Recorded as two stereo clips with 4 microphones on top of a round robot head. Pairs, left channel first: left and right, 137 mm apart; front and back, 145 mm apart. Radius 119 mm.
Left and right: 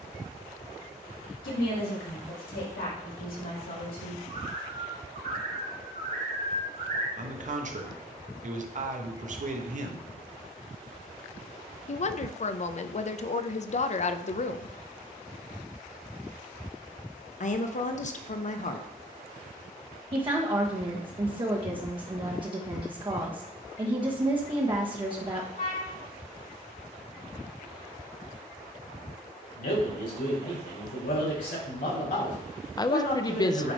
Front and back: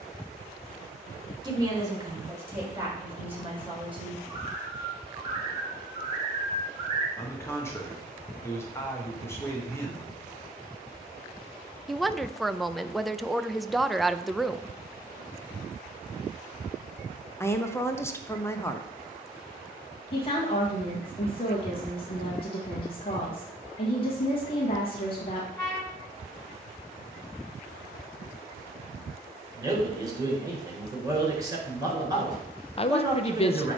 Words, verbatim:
Give me a little comfort. Take that into my solitude. On the contrary, it was I who persuaded him. He wondered for a moment whether to order his daughter out of the room. I am a fondest from my heart. He found arguments and syllogisms enough to defend his cause, and he dismissed the ambassadors without Nobody is doing anything with the world except muddle about. I was pretty busy.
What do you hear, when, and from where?
1.4 s a woman speaking: 115° left, 3.5 m; by 4.2 s 100° left, 5 m
4.3 s a bird: 120° right, 1.4 m
7.2 s a man speaking: 75° right, 1.3 m
11.9 s a woman speaking: 90° left, 0.6 m
17.4 s a woman speaking: 70° left, 1.1 m
20.1 s a woman speaking: 45° right, 1.4 m
25.6 s a trumpet: 80° left, 4 m
29.6 s a man speaking: 115° left, 4.5 m
32.8 s a woman speaking: 35° left, 0.6 m